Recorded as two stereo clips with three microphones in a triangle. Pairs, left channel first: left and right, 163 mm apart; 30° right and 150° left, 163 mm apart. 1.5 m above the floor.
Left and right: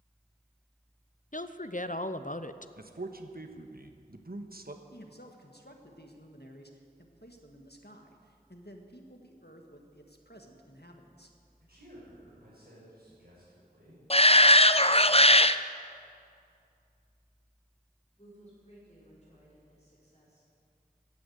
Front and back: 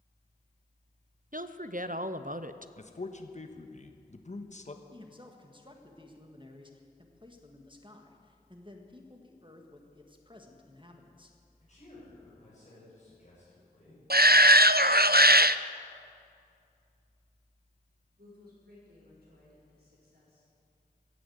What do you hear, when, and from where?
1.3 s a woman speaking: 120° left, 0.7 m
2.8 s a man speaking: 70° right, 1.2 m
4.9 s a man speaking: 90° left, 1.7 m
11.6 s a man speaking: 75° right, 6 m
14.1 s a shout: 140° left, 0.5 m
18.2 s a woman speaking: 135° left, 6.5 m